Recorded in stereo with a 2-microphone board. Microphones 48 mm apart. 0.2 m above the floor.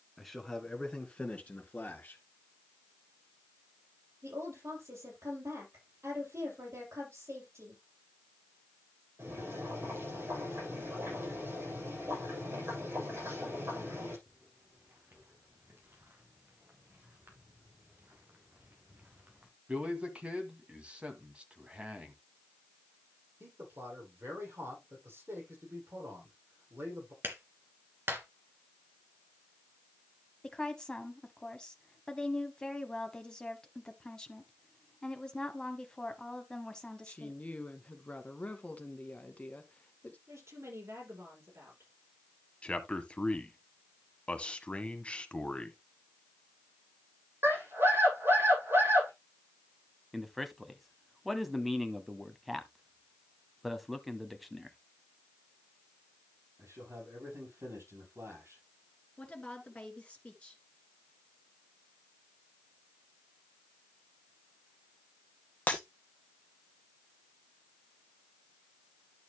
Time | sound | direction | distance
0.2 | a man speaking | centre (ahead or behind) | 1.8 m
4.2 | a woman speaking | 75° right (ahead or behind) | 7 m
9.2 | boiling | 60° right (ahead or behind) | 7.5 m
14.3 | footsteps | 55° right (ahead or behind) | 6.5 m
19.7 | a man speaking | 25° right (ahead or behind) | 1.7 m
23.4 | a man speaking | 55° right (ahead or behind) | 7.5 m
27.2 | a clap | 50° right (ahead or behind) | 2.5 m
30.4 | a woman speaking | 20° left (ahead or behind) | 1.1 m
37.1 | a woman speaking | 35° left (ahead or behind) | 1.3 m
40.3 | a woman speaking | 70° right (ahead or behind) | 5.5 m
42.6 | a man speaking | 25° left (ahead or behind) | 1.2 m
47.4 | a scream | 55° right (ahead or behind) | 8.5 m
50.1 | a man speaking | centre (ahead or behind) | 1.0 m
56.6 | a man speaking | 80° right | 5.5 m
59.2 | a woman speaking | 25° left (ahead or behind) | 2.5 m
65.7 | breaking glass | 30° left (ahead or behind) | 1.6 m